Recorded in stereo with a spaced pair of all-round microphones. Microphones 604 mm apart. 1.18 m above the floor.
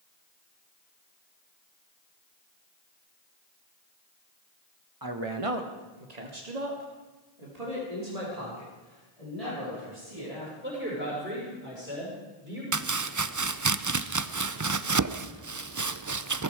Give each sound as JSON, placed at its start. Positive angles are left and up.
{"t": 5.0, "sound": "a man speaking", "side_deg": -30, "distance_m": 1.4}
{"t": 10.6, "sound": "a man speaking", "side_deg": -20, "distance_m": 6.0}
{"t": 12.7, "sound": "chopping", "side_deg": -30, "distance_m": 0.5}